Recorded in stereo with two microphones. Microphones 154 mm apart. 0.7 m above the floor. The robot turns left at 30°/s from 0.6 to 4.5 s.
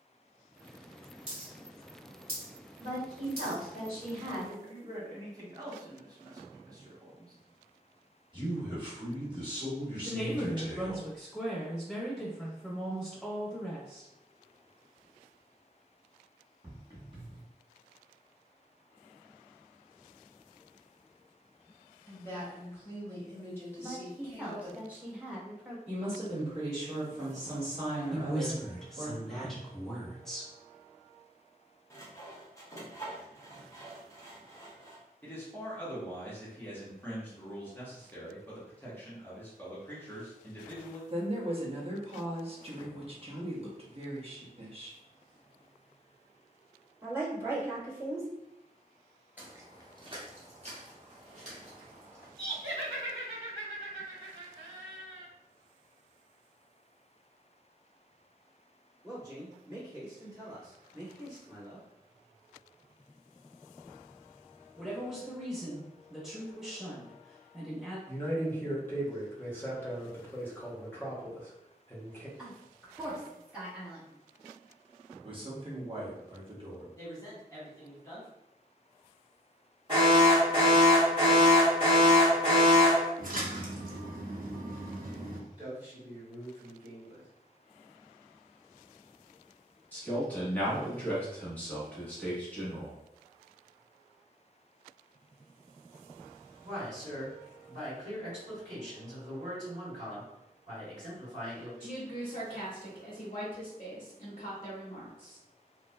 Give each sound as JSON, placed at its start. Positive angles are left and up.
{"t": 1.3, "sound": "a dropped coin", "side_deg": -35, "distance_m": 1.4}
{"t": 2.8, "sound": "a woman speaking", "azimuth_deg": -80, "distance_m": 1.8}
{"t": 4.6, "sound": "a man speaking", "side_deg": -25, "distance_m": 0.7}
{"t": 8.3, "sound": "a man speaking", "side_deg": -30, "distance_m": 1.6}
{"t": 10.1, "sound": "a woman speaking", "side_deg": 0, "distance_m": 0.8}
{"t": 16.6, "sound": "footsteps", "side_deg": -35, "distance_m": 1.4}
{"t": 22.1, "sound": "a woman speaking", "side_deg": 15, "distance_m": 1.1}
{"t": 23.8, "sound": "a woman speaking", "side_deg": -10, "distance_m": 0.7}
{"t": 25.9, "sound": "a woman speaking", "side_deg": -40, "distance_m": 1.3}
{"t": 28.1, "sound": "a woman speaking", "side_deg": 5, "distance_m": 0.8}
{"t": 31.9, "sound": "sawing", "side_deg": 20, "distance_m": 0.8}
{"t": 35.2, "sound": "a man speaking", "side_deg": 10, "distance_m": 0.8}
{"t": 41.1, "sound": "a woman speaking", "side_deg": -40, "distance_m": 0.7}
{"t": 47.0, "sound": "a woman speaking", "side_deg": -20, "distance_m": 1.6}
{"t": 49.4, "sound": "footsteps", "side_deg": -15, "distance_m": 0.8}
{"t": 52.4, "sound": "laughter", "side_deg": -35, "distance_m": 1.7}
{"t": 59.0, "sound": "a man speaking", "side_deg": -25, "distance_m": 1.4}
{"t": 64.8, "sound": "a woman speaking", "side_deg": 0, "distance_m": 1.0}
{"t": 68.1, "sound": "a man speaking", "side_deg": 15, "distance_m": 0.8}
{"t": 72.4, "sound": "a woman speaking", "side_deg": -5, "distance_m": 1.1}
{"t": 75.2, "sound": "a man speaking", "side_deg": -35, "distance_m": 0.7}
{"t": 77.0, "sound": "a man speaking", "side_deg": 20, "distance_m": 1.2}
{"t": 79.9, "sound": "an alarm", "side_deg": -30, "distance_m": 1.6}
{"t": 83.2, "sound": "a splash", "side_deg": -60, "distance_m": 0.6}
{"t": 85.6, "sound": "a man speaking", "side_deg": -10, "distance_m": 1.8}
{"t": 89.9, "sound": "a man speaking", "side_deg": 10, "distance_m": 1.0}
{"t": 96.6, "sound": "a man speaking", "side_deg": -40, "distance_m": 1.9}
{"t": 101.8, "sound": "a woman speaking", "side_deg": 40, "distance_m": 0.8}